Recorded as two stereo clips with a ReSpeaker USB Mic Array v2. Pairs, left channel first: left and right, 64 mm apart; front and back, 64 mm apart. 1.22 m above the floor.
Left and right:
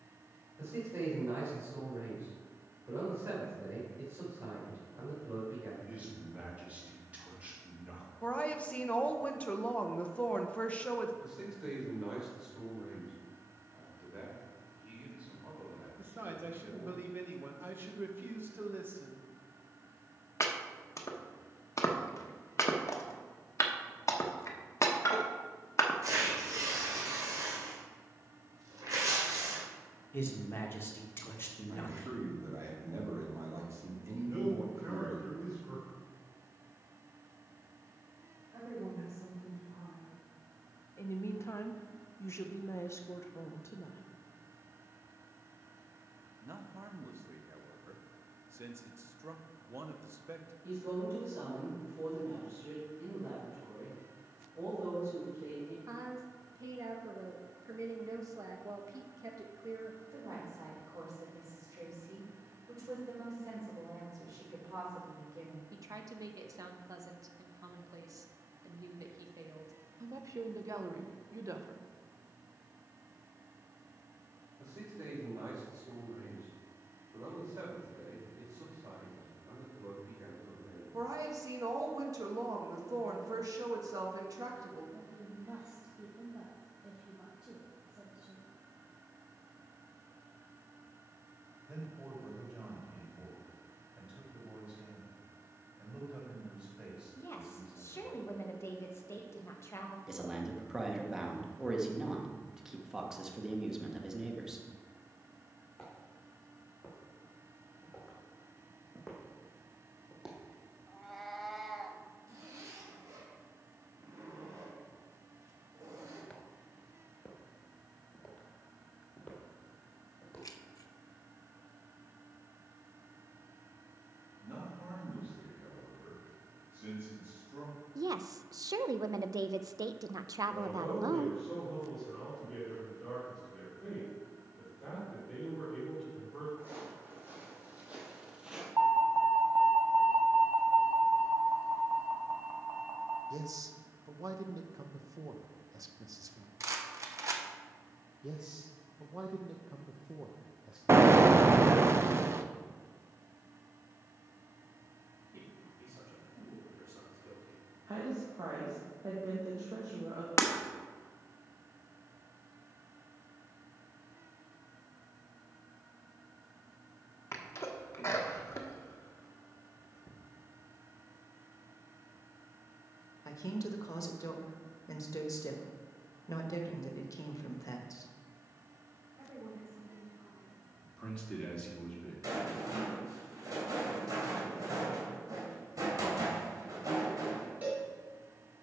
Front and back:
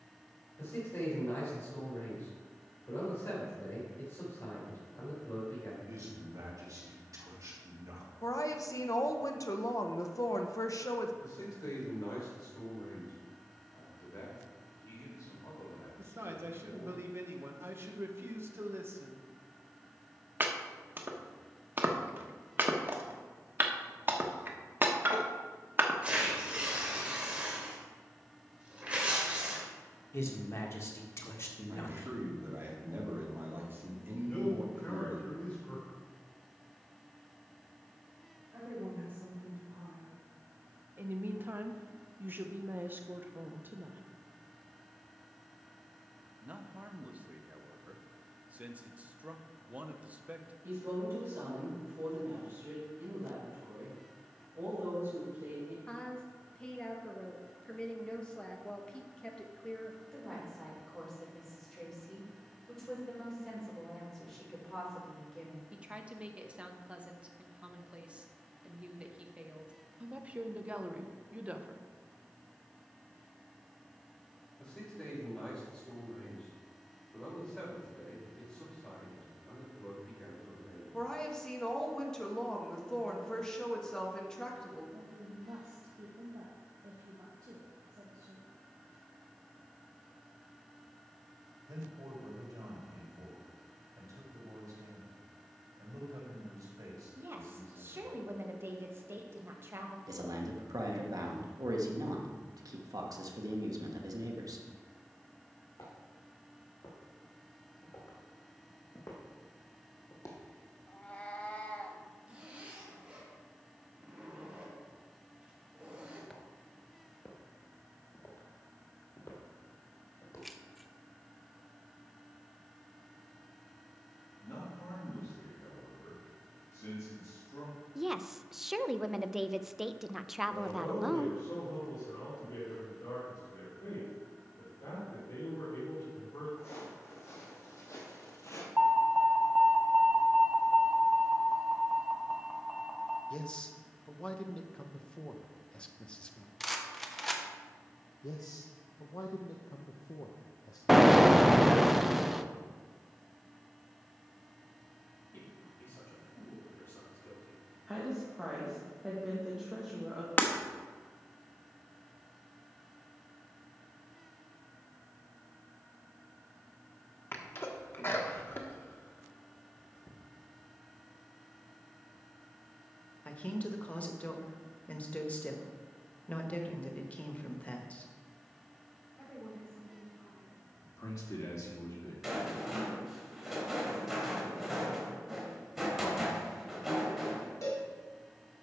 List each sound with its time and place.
0.6 s a man speaking: 40° right, 4.5 m
5.9 s a man speaking: 155° right, 3 m
8.2 s a woman speaking: 25° left, 0.9 m
11.2 s a man speaking: 10° right, 3.5 m
13.7 s a man speaking: 25° right, 3.5 m
16.0 s a man speaking: 140° right, 1.3 m
20.4 s chopping: 125° left, 1.0 m
26.0 s tearing paper: 110° right, 3 m
30.1 s a man speaking: 40° left, 1.6 m
31.7 s a man speaking: 125° right, 2.5 m
34.2 s a man speaking: 65° right, 3.5 m
38.5 s a woman speaking: 125° right, 5 m
41.0 s a woman speaking: 125° left, 0.9 m
46.4 s a man speaking: 120° right, 0.9 m
50.6 s a woman speaking: 135° right, 4.5 m
55.9 s a woman speaking: 70° right, 1.6 m
60.1 s a woman speaking: 85° right, 4.5 m
65.7 s a woman speaking: 110° right, 1.2 m
70.0 s a woman speaking: 110° right, 0.9 m
74.6 s a man speaking: 75° right, 4.5 m
80.9 s a woman speaking: 80° right, 1.9 m
84.9 s a woman speaking: 160° right, 1.6 m
91.7 s a man speaking: 165° right, 4.5 m
97.2 s a woman speaking: 135° left, 1.4 m
100.1 s a man speaking: 170° right, 1.4 m
105.8 s footsteps: 10° left, 4.5 m; by 110.4 s 10° right, 2.5 m
110.9 s a cat meowing: straight ahead, 1.1 m
112.3 s a zipper: 110° right, 2.5 m
116.3 s footsteps: 75° left, 1.2 m; by 120.5 s 25° left, 3.5 m
120.4 s keys jangling: 90° left, 0.7 m
124.4 s a man speaking: 40° right, 2.5 m
128.0 s a woman speaking: 95° right, 0.5 m
130.5 s a man speaking: 5° left, 3.5 m
136.6 s footsteps: 40° right, 4 m; by 138.7 s 10° right, 2.0 m
138.8 s an alarm: 105° right, 1.8 m
143.3 s a man speaking: 75° right, 0.9 m
146.6 s a rattle: 85° right, 1.1 m
148.2 s a man speaking: 15° right, 0.7 m
150.9 s an explosion: 95° right, 0.6 m
155.3 s a man speaking: 50° right, 5 m
157.9 s a woman speaking: 95° right, 1.6 m
160.4 s breaking glass: 60° left, 1.0 m
167.3 s a sneeze: 50° left, 1.4 m
173.2 s a man speaking: 70° left, 1.3 m
179.2 s a woman speaking: 70° right, 5 m
180.8 s a man speaking: 15° left, 2.5 m
182.2 s a rattle: 95° right, 3 m
187.6 s a cowbell: 25° right, 3.5 m